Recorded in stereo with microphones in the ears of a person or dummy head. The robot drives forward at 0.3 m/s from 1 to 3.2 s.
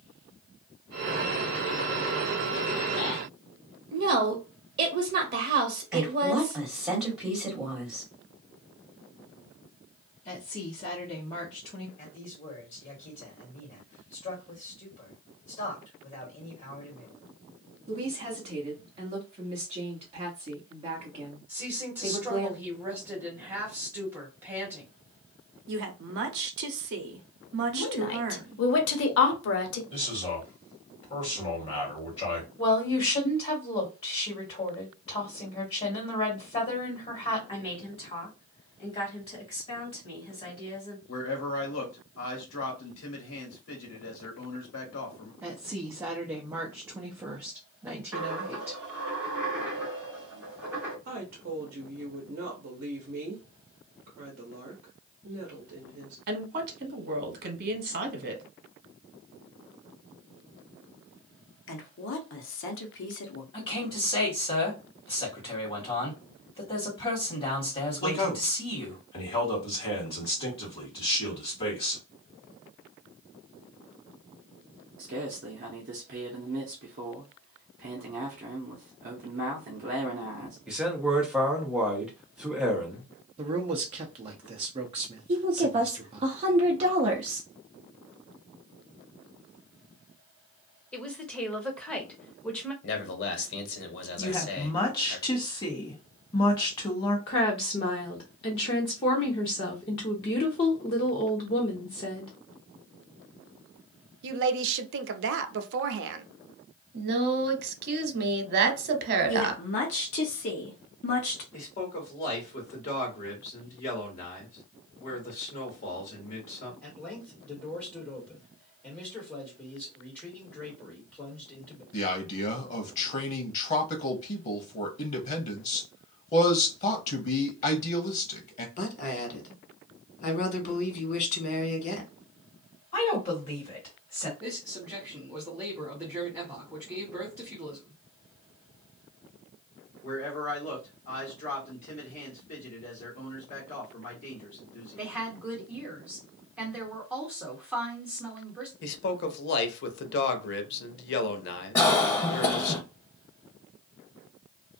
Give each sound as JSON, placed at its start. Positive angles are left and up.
{"t": 3.9, "sound": "a woman speaking", "side_deg": -45, "distance_m": 0.7}
{"t": 5.9, "sound": "a woman speaking", "side_deg": -5, "distance_m": 1.5}
{"t": 10.2, "sound": "a woman speaking", "side_deg": 25, "distance_m": 0.7}
{"t": 12.0, "sound": "a man speaking", "side_deg": 35, "distance_m": 1.7}
{"t": 17.9, "sound": "a woman speaking", "side_deg": -30, "distance_m": 1.5}
{"t": 21.5, "sound": "a woman speaking", "side_deg": -15, "distance_m": 1.5}
{"t": 25.7, "sound": "a woman speaking", "side_deg": -55, "distance_m": 0.7}
{"t": 27.7, "sound": "a woman speaking", "side_deg": 70, "distance_m": 1.0}
{"t": 29.9, "sound": "a man speaking", "side_deg": 30, "distance_m": 1.7}
{"t": 32.6, "sound": "a woman speaking", "side_deg": 35, "distance_m": 1.7}
{"t": 37.5, "sound": "a woman speaking", "side_deg": 30, "distance_m": 1.8}
{"t": 41.1, "sound": "a man speaking", "side_deg": 75, "distance_m": 1.1}
{"t": 45.4, "sound": "a woman speaking", "side_deg": -10, "distance_m": 0.6}
{"t": 48.1, "sound": "a dropped coin", "side_deg": -10, "distance_m": 1.6}
{"t": 51.0, "sound": "a woman speaking", "side_deg": -45, "distance_m": 0.8}
{"t": 56.3, "sound": "a woman speaking", "side_deg": -50, "distance_m": 0.9}
{"t": 61.7, "sound": "a woman speaking", "side_deg": 60, "distance_m": 0.9}
{"t": 63.5, "sound": "a man speaking", "side_deg": 25, "distance_m": 1.7}
{"t": 68.0, "sound": "a man speaking", "side_deg": 25, "distance_m": 1.7}
{"t": 75.0, "sound": "a man speaking", "side_deg": -40, "distance_m": 0.8}
{"t": 80.7, "sound": "a man speaking", "side_deg": 0, "distance_m": 1.0}
{"t": 83.4, "sound": "a man speaking", "side_deg": -25, "distance_m": 0.6}
{"t": 85.3, "sound": "a woman speaking", "side_deg": -35, "distance_m": 0.5}
{"t": 90.9, "sound": "a woman speaking", "side_deg": 10, "distance_m": 0.6}
{"t": 92.8, "sound": "a man speaking", "side_deg": 65, "distance_m": 1.1}
{"t": 94.2, "sound": "a woman speaking", "side_deg": 20, "distance_m": 0.9}
{"t": 97.3, "sound": "a woman speaking", "side_deg": 20, "distance_m": 0.6}
{"t": 104.2, "sound": "a woman speaking", "side_deg": -70, "distance_m": 0.6}
{"t": 106.9, "sound": "a woman speaking", "side_deg": -55, "distance_m": 0.8}
{"t": 109.3, "sound": "a woman speaking", "side_deg": 40, "distance_m": 0.7}
{"t": 111.5, "sound": "a man speaking", "side_deg": 40, "distance_m": 1.4}
{"t": 116.8, "sound": "a man speaking", "side_deg": 10, "distance_m": 1.4}
{"t": 121.9, "sound": "a man speaking", "side_deg": 40, "distance_m": 0.7}
{"t": 128.8, "sound": "a man speaking", "side_deg": 50, "distance_m": 1.2}
{"t": 132.9, "sound": "a woman speaking", "side_deg": 40, "distance_m": 1.8}
{"t": 134.4, "sound": "a man speaking", "side_deg": -10, "distance_m": 1.0}
{"t": 140.0, "sound": "a man speaking", "side_deg": 40, "distance_m": 1.4}
{"t": 145.0, "sound": "a woman speaking", "side_deg": -5, "distance_m": 1.4}
{"t": 148.8, "sound": "a man speaking", "side_deg": 60, "distance_m": 0.6}
{"t": 151.8, "sound": "a cough", "side_deg": 20, "distance_m": 0.6}